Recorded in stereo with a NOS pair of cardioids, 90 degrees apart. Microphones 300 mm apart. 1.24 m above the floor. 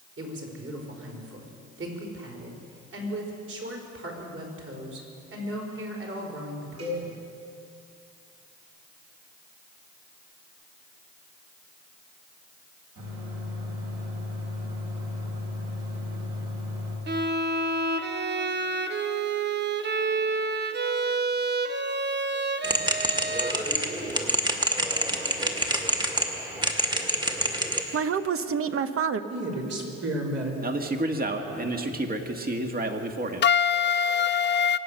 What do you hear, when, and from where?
0.2 s a woman speaking: 40° right, 5 m
6.8 s a cowbell: 50° right, 8 m
12.9 s a microwave: 55° right, 7.5 m
17.1 s a violin: 35° right, 1.1 m
22.6 s a bell: 15° right, 2 m
27.9 s a woman speaking: 50° right, 0.9 m
29.3 s a woman speaking: 55° right, 4 m
30.6 s a man speaking: 30° right, 1.9 m
33.4 s a flute: 35° left, 0.5 m